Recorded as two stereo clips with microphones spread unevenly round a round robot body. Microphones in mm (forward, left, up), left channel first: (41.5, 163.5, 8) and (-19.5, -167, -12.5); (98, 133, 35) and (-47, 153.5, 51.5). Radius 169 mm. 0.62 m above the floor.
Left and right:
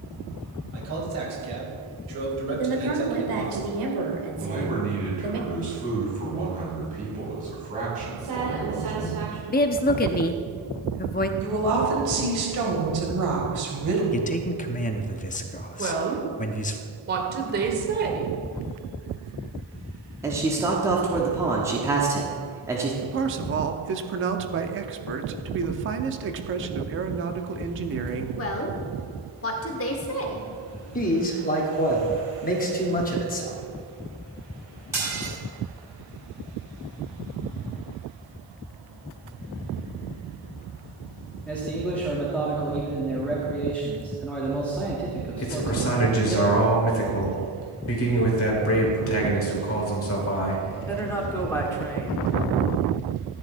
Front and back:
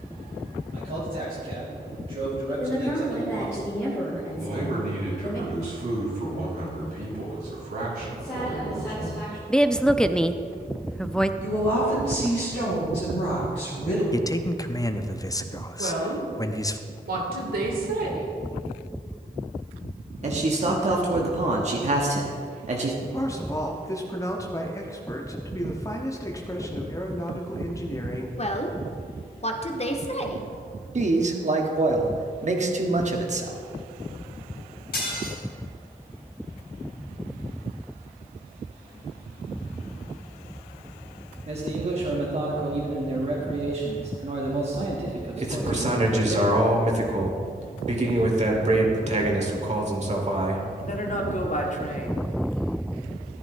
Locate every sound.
0.7 s a man speaking: 150° right, 4 m; by 3.6 s 85° right, 3.5 m
2.6 s a woman speaking: 85° right, 2.5 m
4.4 s a man speaking: 170° right, 4.5 m
8.1 s a woman speaking: 75° right, 2 m
9.5 s a woman speaking: 55° left, 0.5 m
11.4 s a woman speaking: 65° right, 3.5 m
14.1 s a man speaking: 25° left, 0.7 m
15.8 s a woman speaking: 160° right, 1.7 m
20.2 s a man speaking: 175° right, 1.2 m
23.0 s a man speaking: 65° right, 0.9 m
28.4 s a woman speaking: 30° left, 1.6 m
30.9 s a man speaking: 145° left, 1.5 m
34.9 s dishes clattering: 20° right, 4 m
41.5 s a man speaking: 170° left, 1.4 m
45.4 s a man speaking: 130° left, 2.5 m
50.9 s a man speaking: 5° right, 1.6 m